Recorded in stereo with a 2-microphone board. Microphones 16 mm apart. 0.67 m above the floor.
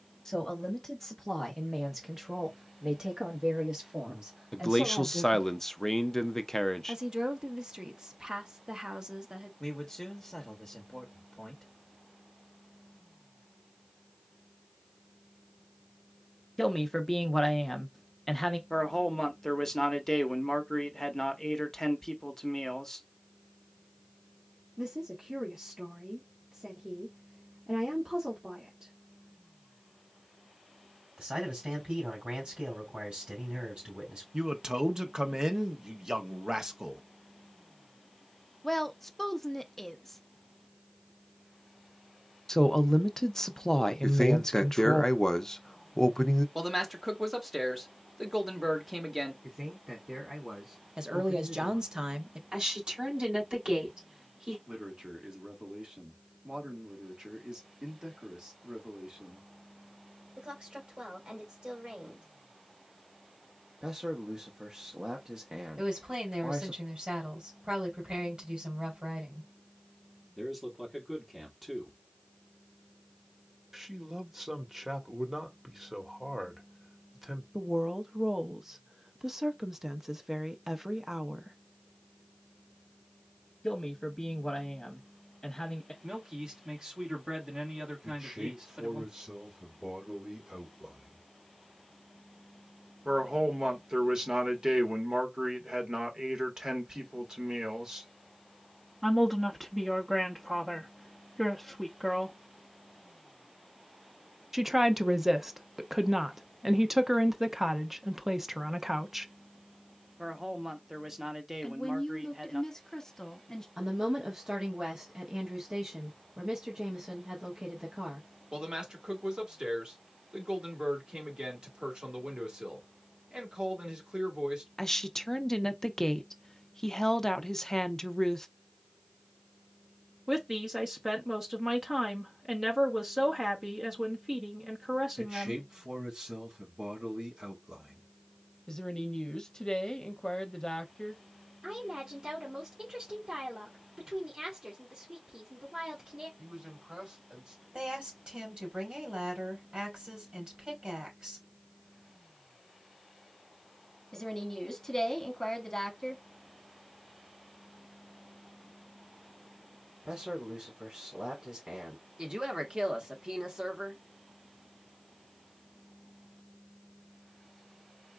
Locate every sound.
0.2 s a woman speaking: 30° left (ahead or behind), 1.3 m; by 5.5 s 65° right (ahead or behind), 2 m
4.5 s a man speaking: 25° left (ahead or behind), 0.5 m
6.9 s a woman speaking: 50° right (ahead or behind), 0.9 m
9.6 s a man speaking: 20° left (ahead or behind), 1.0 m
16.6 s a man speaking: 20° left (ahead or behind), 0.6 m
18.7 s a man speaking: 25° left (ahead or behind), 0.9 m
24.8 s a woman speaking: 55° right (ahead or behind), 1.7 m
31.2 s a man speaking: 80° right, 3.5 m
34.3 s a man speaking: 40° right (ahead or behind), 0.8 m
38.6 s a woman speaking: 15° left (ahead or behind), 0.6 m
42.5 s a woman speaking: 35° left (ahead or behind), 0.5 m
44.0 s a man speaking: 35° left (ahead or behind), 0.6 m
46.5 s a man speaking: 5° right (ahead or behind), 1.0 m
49.4 s a man speaking: 35° right (ahead or behind), 1.6 m
51.0 s a woman speaking: 55° right (ahead or behind), 0.9 m
52.5 s a woman speaking: 75° right (ahead or behind), 2.5 m
54.7 s a man speaking: 55° right (ahead or behind), 1.8 m
60.4 s a woman speaking: 80° right, 2.5 m
63.8 s a man speaking: 40° right (ahead or behind), 0.9 m
65.8 s a woman speaking: 75° right (ahead or behind), 2.5 m
70.4 s a man speaking: 5° right (ahead or behind), 1.2 m
73.7 s a man speaking: 25° right (ahead or behind), 1.1 m
77.5 s a woman speaking: 20° right (ahead or behind), 0.6 m
83.6 s a man speaking: 30° left (ahead or behind), 1.1 m
86.0 s a man speaking: 50° right (ahead or behind), 1.8 m
88.0 s a man speaking: 50° right (ahead or behind), 1.8 m
93.0 s a man speaking: 50° right (ahead or behind), 1.6 m
99.0 s a woman speaking: 5° right (ahead or behind), 0.6 m
104.5 s a woman speaking: 15° right (ahead or behind), 0.6 m
110.2 s a man speaking: 25° right (ahead or behind), 0.8 m
111.6 s a woman speaking: 40° left (ahead or behind), 1.0 m
113.8 s a woman speaking: 50° right (ahead or behind), 1.1 m
118.5 s a man speaking: 70° right (ahead or behind), 2.0 m
124.8 s a woman speaking: 30° left (ahead or behind), 0.5 m
130.3 s a woman speaking: 25° right (ahead or behind), 1.1 m
135.2 s a man speaking: 45° right (ahead or behind), 2 m
138.7 s a woman speaking: 50° left (ahead or behind), 0.8 m
141.6 s a woman speaking: 65° right (ahead or behind), 2 m
146.4 s a man speaking: 80° right, 3 m
147.7 s a woman speaking: 70° right (ahead or behind), 2.5 m
154.1 s a woman speaking: 30° left (ahead or behind), 1.5 m
160.1 s a man speaking: 60° right (ahead or behind), 2 m
162.2 s a woman speaking: 65° right (ahead or behind), 1.3 m